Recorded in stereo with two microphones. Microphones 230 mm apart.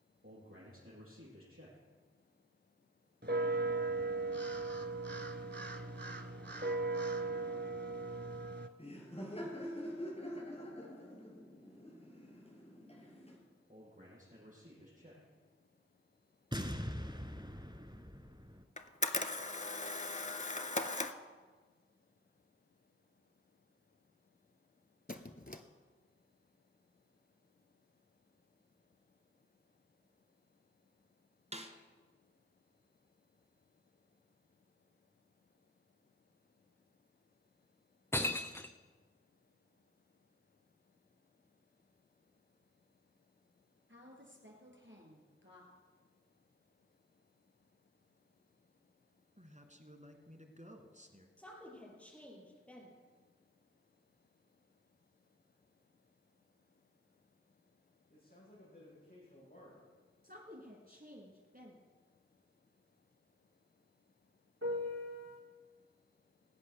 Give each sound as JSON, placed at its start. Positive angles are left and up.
{"t": 0.2, "sound": "a man speaking", "side_deg": -65, "distance_m": 4.0}
{"t": 3.2, "sound": "a bell", "side_deg": -50, "distance_m": 0.7}
{"t": 8.8, "sound": "laughter", "side_deg": 25, "distance_m": 3.5}
{"t": 13.7, "sound": "a man speaking", "side_deg": -35, "distance_m": 6.5}
{"t": 16.5, "sound": "an explosion", "side_deg": -20, "distance_m": 0.8}
{"t": 18.8, "sound": "a camera shutter", "side_deg": 35, "distance_m": 0.7}
{"t": 25.1, "sound": "a squeak", "side_deg": 40, "distance_m": 0.9}
{"t": 31.5, "sound": "a snare drum", "side_deg": -30, "distance_m": 1.1}
{"t": 38.1, "sound": "breaking glass", "side_deg": 10, "distance_m": 0.9}
{"t": 43.9, "sound": "a woman speaking", "side_deg": -55, "distance_m": 3.5}
{"t": 49.4, "sound": "a man speaking", "side_deg": -30, "distance_m": 1.4}
{"t": 51.4, "sound": "a woman speaking", "side_deg": 5, "distance_m": 4.0}
{"t": 58.1, "sound": "a man speaking", "side_deg": 40, "distance_m": 8.0}
{"t": 60.2, "sound": "a woman speaking", "side_deg": -40, "distance_m": 1.4}
{"t": 64.6, "sound": "a piano", "side_deg": -80, "distance_m": 5.0}